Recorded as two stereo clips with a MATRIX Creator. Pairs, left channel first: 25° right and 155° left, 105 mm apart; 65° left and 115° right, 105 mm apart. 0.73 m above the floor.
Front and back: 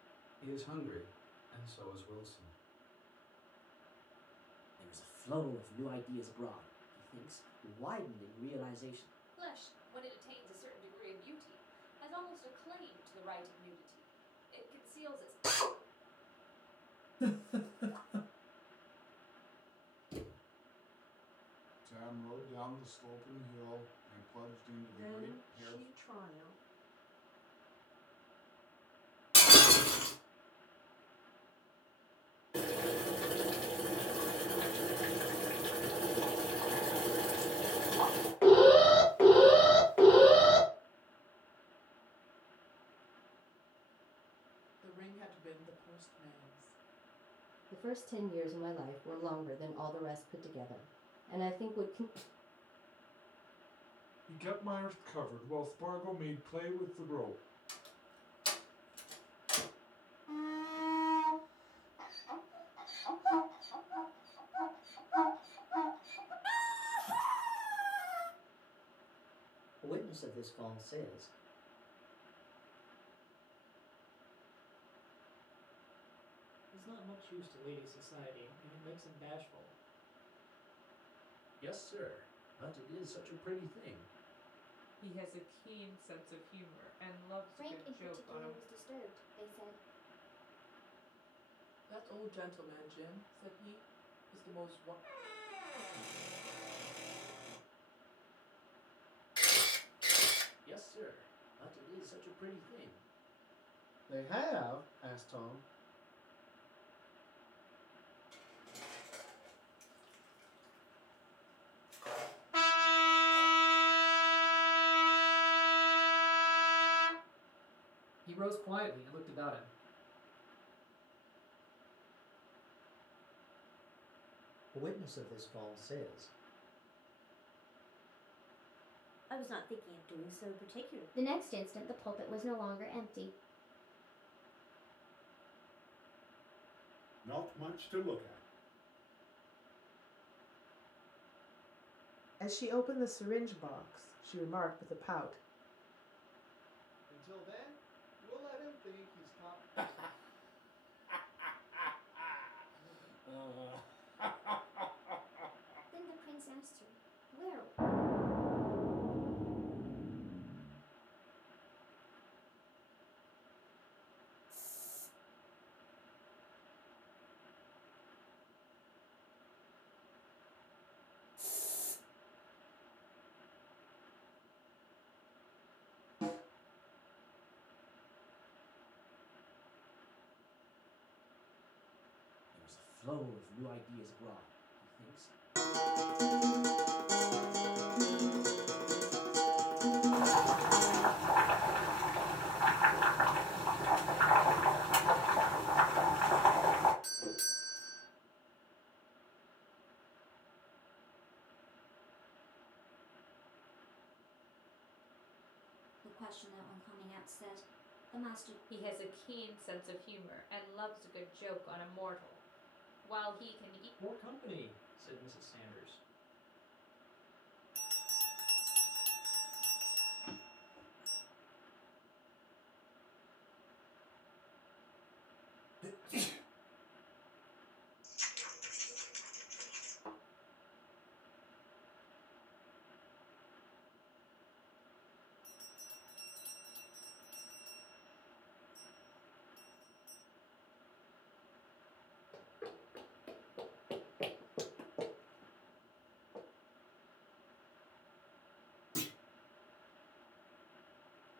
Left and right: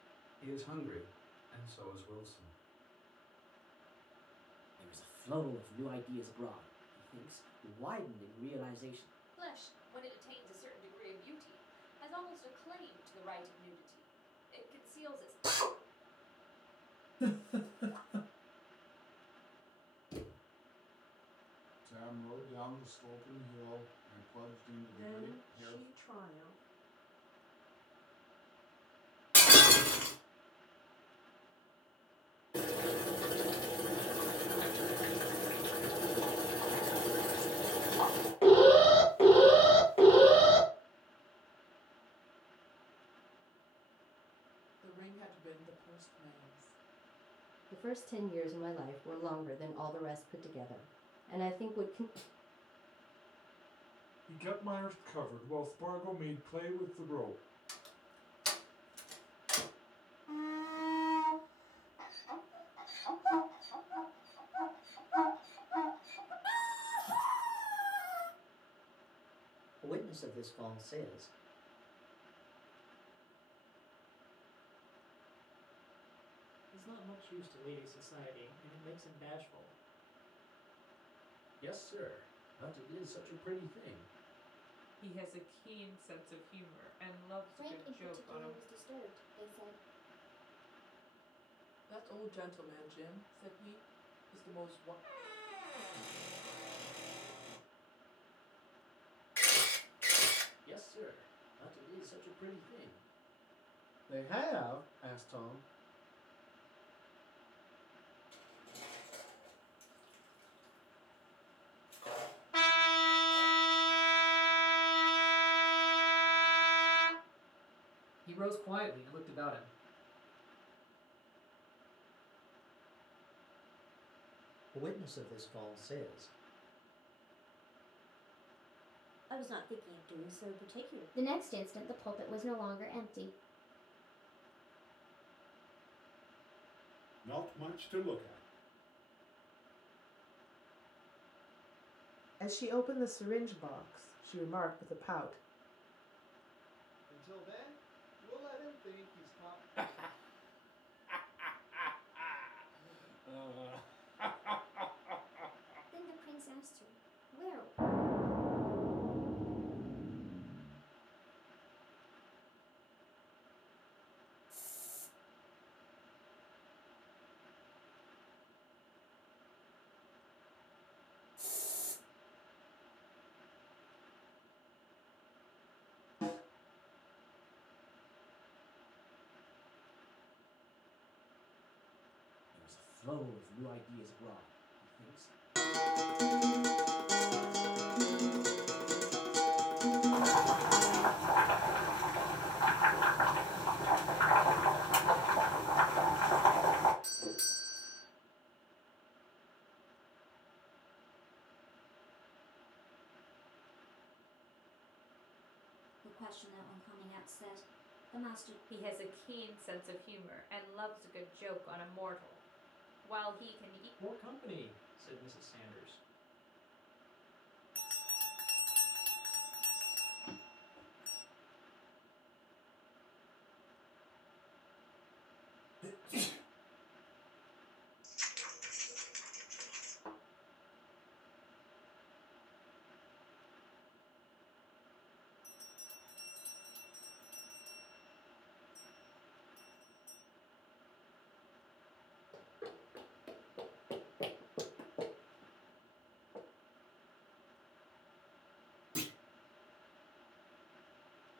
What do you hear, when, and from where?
0.4 s a man speaking: straight ahead, 1.3 m
4.8 s a man speaking: 60° right, 0.6 m
9.4 s a woman speaking: 125° left, 1.3 m
15.4 s a drill: 105° right, 0.9 m
17.2 s a giggle: 25° left, 0.9 m
20.1 s a thud: 120° left, 0.9 m
21.9 s a man speaking: 70° left, 2 m
24.9 s a woman speaking: 115° left, 1.0 m
29.3 s breaking glass: 5° right, 1.1 m
32.5 s boiling: 60° left, 1.4 m
38.4 s an alarm: 55° left, 1.4 m
44.8 s a woman speaking: 45° left, 1.0 m
47.7 s a woman speaking: 165° left, 0.6 m
52.1 s a snare drum: 50° left, 1.6 m
54.3 s a man speaking: 50° left, 1.1 m
57.7 s a door slam: 20° right, 1.0 m
60.3 s a shout: 20° left, 0.7 m
66.4 s laughter: 60° left, 0.7 m
69.8 s a man speaking: 20° right, 1.0 m
76.7 s a man speaking: 130° left, 1.4 m
81.6 s a man speaking: 75° left, 2 m
85.0 s a woman speaking: 25° right, 1.3 m
87.6 s a woman speaking: 100° right, 0.8 m
91.9 s a woman speaking: 120° left, 1.3 m
95.0 s a squeak: 45° left, 1.4 m
99.4 s a camera shutter: 5° left, 0.7 m
100.7 s a man speaking: 85° left, 1.5 m
104.1 s a man speaking: 15° left, 0.9 m
108.3 s cutlery clinking: 75° left, 0.7 m
112.5 s a trumpet: 105° left, 1.6 m
118.3 s a man speaking: 125° left, 1.2 m
124.7 s a man speaking: 155° left, 0.9 m
129.3 s a woman speaking: 90° right, 0.6 m
131.2 s a woman speaking: 45° left, 0.6 m
137.2 s a man speaking: 105° left, 1.7 m
142.4 s a woman speaking: 20° left, 0.6 m
147.1 s a woman speaking: 120° left, 1.0 m
149.8 s laughter: 10° right, 0.6 m
155.9 s a woman speaking: 150° left, 0.8 m
157.8 s an explosion: 70° right, 0.8 m
164.5 s a hiss: 160° left, 0.6 m
171.4 s a hiss: 125° left, 1.7 m
176.2 s a snare drum: 125° left, 1.7 m
182.5 s a man speaking: 70° left, 0.7 m
185.6 s a guitar: 160° left, 0.5 m
190.1 s boiling: 80° left, 2.0 m
197.0 s a doorbell: 65° left, 1.7 m
206.0 s a woman speaking: 75° left, 1.2 m
208.7 s a woman speaking: 50° right, 0.8 m
214.0 s a man speaking: 10° right, 1.4 m
217.8 s a bell: 145° left, 0.7 m
220.2 s a drawer: 75° left, 1.3 m
225.8 s a sneeze: 110° left, 1.0 m
228.0 s scissors: 25° right, 0.7 m
230.1 s a thud: 110° left, 1.2 m
235.4 s a bell: 75° left, 1.7 m
242.3 s running footsteps: 95° right, 0.9 m; by 246.5 s 65° left, 1.9 m
248.9 s a clunk: 50° right, 0.8 m